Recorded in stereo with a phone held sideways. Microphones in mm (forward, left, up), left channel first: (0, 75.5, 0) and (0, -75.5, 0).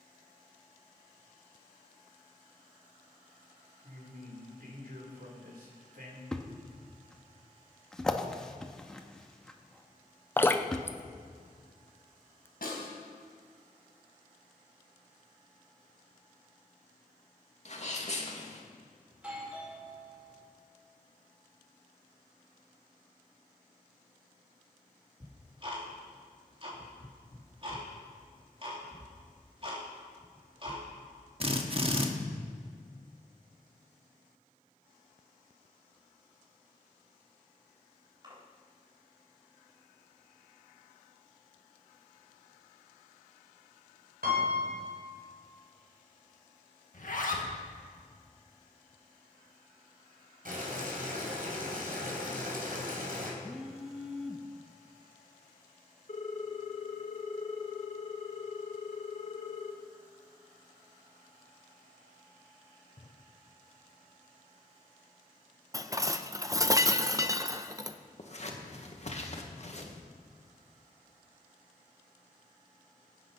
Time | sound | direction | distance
3.8 | a man speaking | 75° right (ahead or behind) | 4 m
6.3 | a thud | 5° left (ahead or behind) | 1.0 m
10.4 | dripping | 15° left (ahead or behind) | 0.7 m
12.6 | a snare drum | 75° left (ahead or behind) | 4 m
17.6 | a sneeze | 50° left (ahead or behind) | 2.5 m
19.1 | a doorbell | 10° right (ahead or behind) | 6.5 m
25.2 | ticking | 35° right (ahead or behind) | 3 m
31.4 | a drill | 40° right (ahead or behind) | 1.3 m
38.2 | a splash | 30° right (ahead or behind) | 4 m
44.2 | a piano | 80° right | 4 m
46.9 | a zipper | 65° left (ahead or behind) | 1.8 m
50.5 | boiling | 70° right (ahead or behind) | 3 m
53.4 | a phone buzzing | 5° right (ahead or behind) | 1.0 m
56.1 | a ringtone | 55° left (ahead or behind) | 1.8 m
63.0 | a drawer | 15° left (ahead or behind) | 1.5 m
65.7 | dishes clattering | 20° right (ahead or behind) | 0.6 m
68.2 | scissors | 45° left (ahead or behind) | 1.5 m